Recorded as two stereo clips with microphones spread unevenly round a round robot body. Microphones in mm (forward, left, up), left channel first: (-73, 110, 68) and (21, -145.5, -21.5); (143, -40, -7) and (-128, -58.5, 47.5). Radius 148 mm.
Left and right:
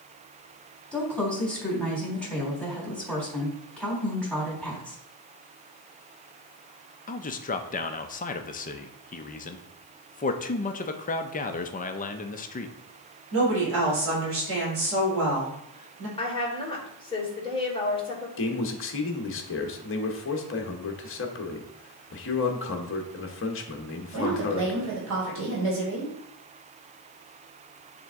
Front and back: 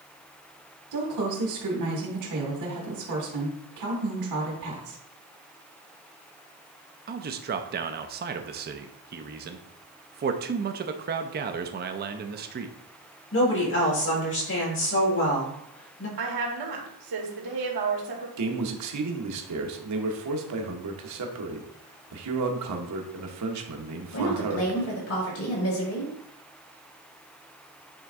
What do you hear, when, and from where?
0.9 s a woman speaking: 160° right, 3.5 m
7.1 s a man speaking: 175° left, 0.6 m
13.3 s a woman speaking: 35° right, 3.5 m
16.2 s a woman speaking: 175° right, 2.5 m
18.4 s a man speaking: 160° left, 1.2 m
24.1 s a woman speaking: 30° right, 3.5 m